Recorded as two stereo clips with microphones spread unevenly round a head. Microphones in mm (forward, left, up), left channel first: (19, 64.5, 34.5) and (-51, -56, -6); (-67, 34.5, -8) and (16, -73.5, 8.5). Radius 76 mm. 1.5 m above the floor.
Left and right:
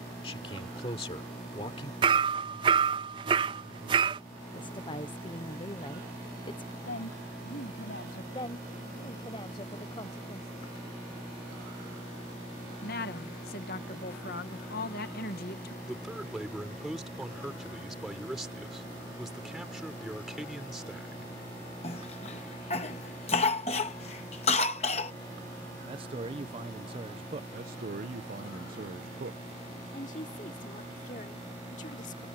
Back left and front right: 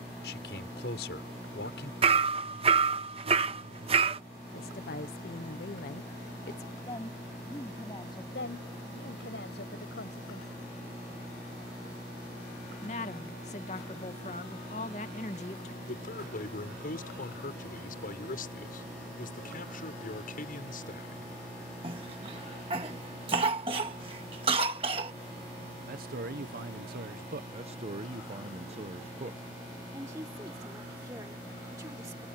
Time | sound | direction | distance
0.2 | a man speaking | 110° left | ?
2.0 | hammering | 55° right | ?
4.5 | a woman speaking | 120° left | ?
6.8 | a woman speaking | 60° left | ?
8.3 | a woman speaking | 115° left | ?
12.8 | a woman speaking | 75° left | ?
15.8 | a man speaking | 150° left | ?
21.8 | a cough | 5° left | ?
25.9 | a man speaking | 70° right | ?
27.5 | a man speaking | 100° right | ?
29.9 | a woman speaking | 20° left | ?